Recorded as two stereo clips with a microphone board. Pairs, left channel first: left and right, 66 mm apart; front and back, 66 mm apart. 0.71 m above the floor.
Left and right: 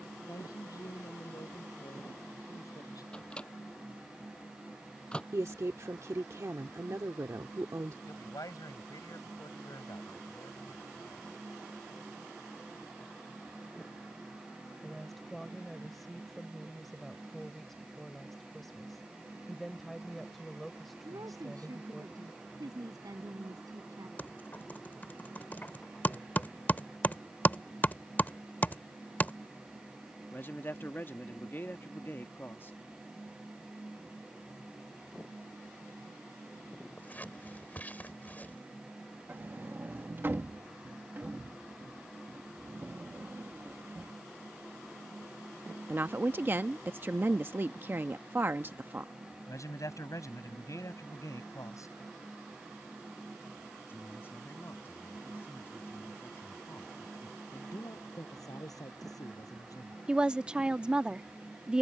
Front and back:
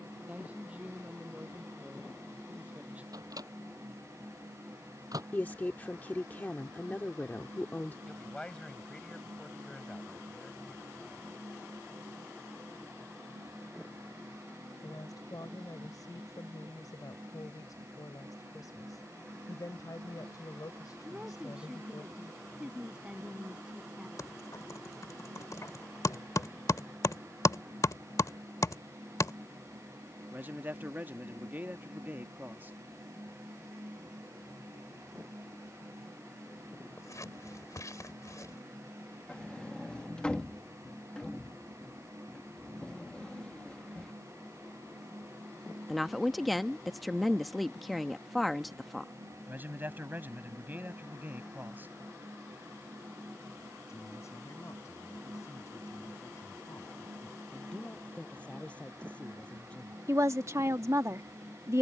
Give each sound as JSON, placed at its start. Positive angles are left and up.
{"t": 0.3, "sound": "a woman speaking", "azimuth_deg": 115}
{"t": 3.1, "sound": "a microwave", "azimuth_deg": 165}
{"t": 5.3, "sound": "a woman speaking", "azimuth_deg": -60}
{"t": 8.1, "sound": "a man speaking", "azimuth_deg": 75}
{"t": 14.8, "sound": "a woman speaking", "azimuth_deg": 0}
{"t": 21.1, "sound": "a woman speaking", "azimuth_deg": -105}
{"t": 24.2, "sound": "typing on a keyboard", "azimuth_deg": 30}
{"t": 30.3, "sound": "a man speaking", "azimuth_deg": 130}
{"t": 37.0, "sound": "scissors", "azimuth_deg": 30}
{"t": 39.3, "sound": "a sliding door", "azimuth_deg": -65}
{"t": 45.9, "sound": "a woman speaking", "azimuth_deg": -90}
{"t": 49.5, "sound": "a man speaking", "azimuth_deg": 120}
{"t": 53.9, "sound": "a man speaking", "azimuth_deg": 35}
{"t": 57.5, "sound": "a man speaking", "azimuth_deg": 70}
{"t": 60.1, "sound": "a woman speaking", "azimuth_deg": -160}